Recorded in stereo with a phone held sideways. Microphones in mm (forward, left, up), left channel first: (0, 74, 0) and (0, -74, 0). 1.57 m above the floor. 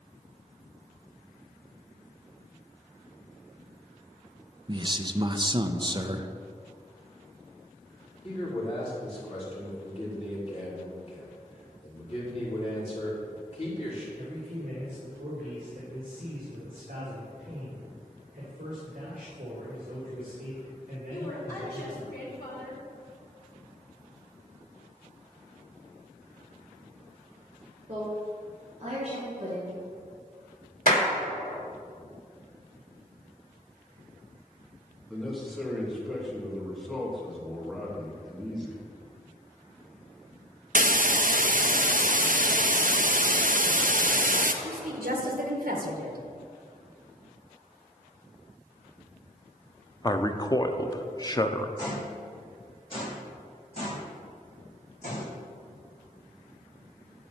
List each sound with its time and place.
4.7 s a man speaking: 30° right (ahead or behind), 0.6 m
8.2 s a man speaking: 45° left (ahead or behind), 3 m
14.2 s a man speaking: 70° right (ahead or behind), 2.5 m
21.1 s a woman speaking: 75° left (ahead or behind), 3 m
27.9 s a woman speaking: 45° right (ahead or behind), 3 m
30.9 s a clap: 65° left (ahead or behind), 2.5 m
35.1 s a man speaking: centre (ahead or behind), 2 m
40.8 s a hiss: 65° right (ahead or behind), 0.6 m
44.6 s a woman speaking: 85° right, 1.7 m
50.0 s a man speaking: 25° left (ahead or behind), 0.6 m
51.8 s footsteps: 25° left (ahead or behind), 3 m; by 55.3 s 60° left (ahead or behind), 3.5 m